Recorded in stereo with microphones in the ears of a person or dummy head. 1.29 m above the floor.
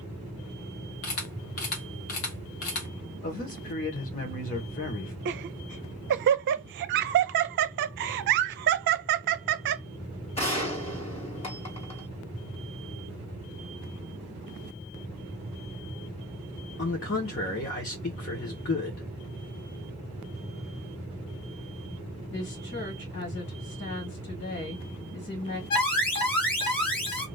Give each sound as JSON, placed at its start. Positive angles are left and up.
{"t": 1.0, "sound": "a camera shutter", "side_deg": 50, "distance_m": 0.9}
{"t": 3.2, "sound": "a man speaking", "side_deg": 45, "distance_m": 1.1}
{"t": 5.2, "sound": "laughter", "side_deg": -65, "distance_m": 0.6}
{"t": 10.3, "sound": "a gunshot", "side_deg": 30, "distance_m": 1.1}
{"t": 16.8, "sound": "a man speaking", "side_deg": 45, "distance_m": 0.9}
{"t": 22.3, "sound": "a woman speaking", "side_deg": 55, "distance_m": 1.8}
{"t": 25.7, "sound": "an alarm", "side_deg": 45, "distance_m": 1.4}